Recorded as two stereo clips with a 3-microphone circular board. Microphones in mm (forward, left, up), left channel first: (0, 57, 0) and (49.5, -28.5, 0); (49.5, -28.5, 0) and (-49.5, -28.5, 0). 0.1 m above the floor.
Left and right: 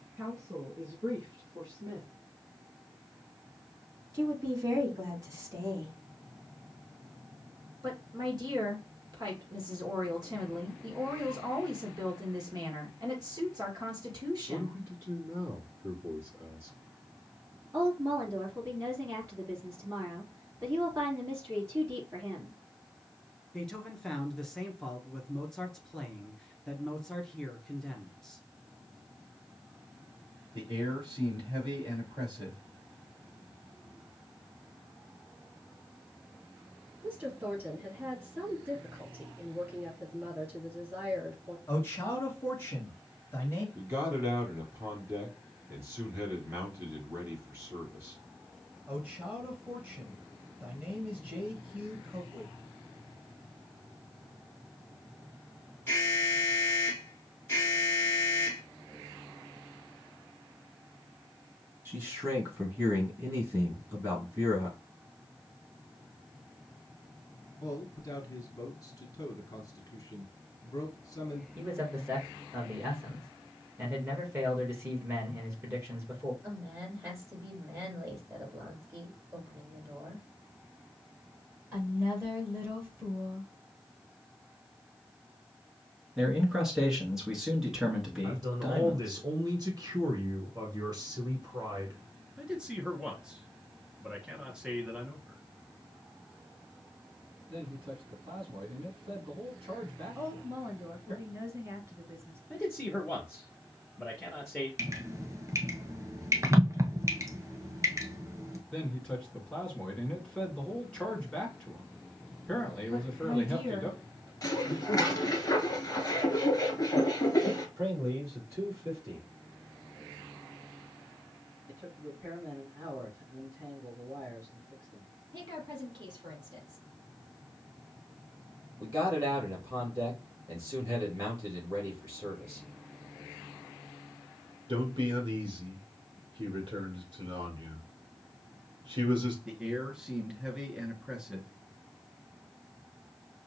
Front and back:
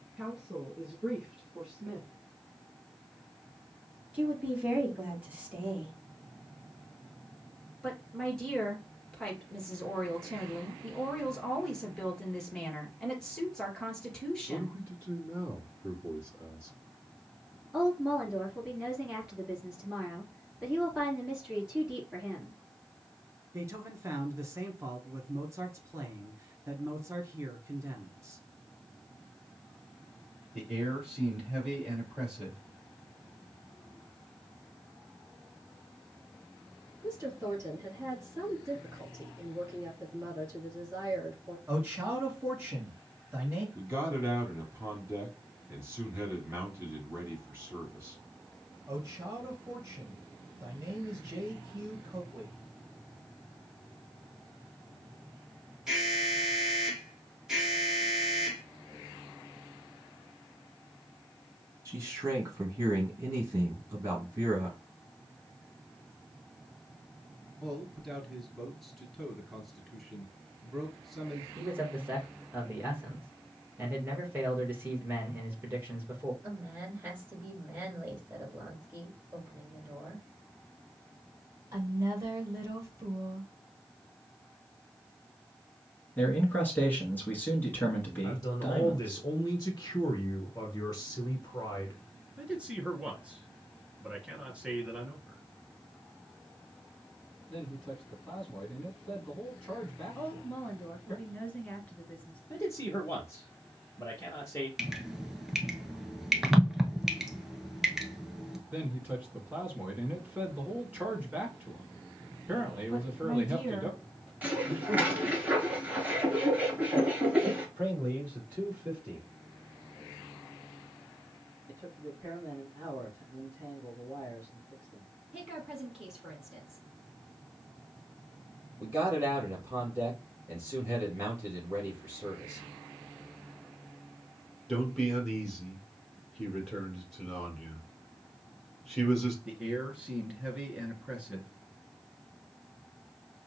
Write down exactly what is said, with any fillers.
Counsel is briefed for Smith. She would be very glad to stay. But, my dear, piped Missus Oriole timidly, the Orioles always have built in this manner, and it suits our constitution. What are we to do now? Her voice asked. Old Mullendorf will be nosing after the business tomorrow, but he will find the mystery too deep for him. Beethoven found the same fault with Mozart's playing that Mozart here condemns. The air seemed heavy and oppressive. Mister Thornton had had some difficulty in working up his mother to the desired fortune. O child of fortune, thy name... He got it out in upon deck, and soon had it mounted and ready for service. O child of fortune, thy name is J. Hugh Copley. She shrank from hearing anything about Vera. Hull put out his votes to tow the Constitution. Broke summoned... He was of the sect of the Essens, and had never failed or deceived men in his predictions before. A man has to be manly, said Oblonsky, opening the door. Another little fool. Their incrustations we soon determined to be I've done diamonds. All this only to cure you of your silly pride. I did see her once, but I cannot say that I know her. Then he touched the plasmoid, and it fled the whole charge back. Old Mullendorf will be nosing after the business. I did see her once, but I cannot say... Then he touched the plasmoid, and it fed the whole charge back to him. Apparently, it was a fairly hefty dose. Train leaves at two fifty. It took the repairman an hour to untangle the wires and fix them. Take our present case, for instance. We got it out and upon deck, and soon had it mounted and ready for service. Don't be uneasy, he returned to Nanya. She was as... The air seemed heavy and oppressive.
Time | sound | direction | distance
0.2 | a woman speaking | 100° right | 1.2 m
4.1 | a woman speaking | 110° right | 2.0 m
7.8 | a woman speaking | 80° right | 2 m
14.5 | a man speaking | 115° right | 3 m
17.7 | a woman speaking | 100° right | 2.5 m
23.5 | a man speaking | 160° right | 1.2 m
30.5 | a man speaking | 95° right | 3.5 m
37.0 | a woman speaking | 125° right | 3 m
41.7 | a man speaking | 145° left | 1.8 m
43.8 | a man speaking | 115° right | 3.5 m
48.9 | a man speaking | 125° right | 2 m
55.9 | an alarm | 110° left | 1.5 m
61.9 | a man speaking | 120° right | 3 m
67.6 | a man speaking | 90° left | 1.5 m
71.6 | a man speaking | 115° right | 2.5 m
76.4 | a woman speaking | 110° right | 3 m
81.7 | a woman speaking | 125° right | 2 m
86.2 | a man speaking | 15° left | 1.3 m
88.2 | a man speaking | 35° right | 1.5 m
92.4 | a man speaking | 120° right | 1.3 m
97.5 | a man speaking | 90° right | 3.5 m
100.2 | a woman speaking | 55° right | 1.3 m
102.5 | a man speaking | 40° left | 1.4 m
104.8 | dripping | 95° right | 0.8 m
108.7 | a man speaking | straight behind | 1.6 m
112.9 | a woman speaking | 100° right | 2.5 m
114.4 | dishes clattering | 120° left | 1.1 m
117.8 | a man speaking | 110° right | 3 m
121.7 | a man speaking | 115° right | 3.5 m
125.3 | a woman speaking | 95° right | 2.5 m
128.8 | a man speaking | 115° right | 3 m
134.7 | a man speaking | 85° right | 2 m
139.4 | a man speaking | 125° right | 1.4 m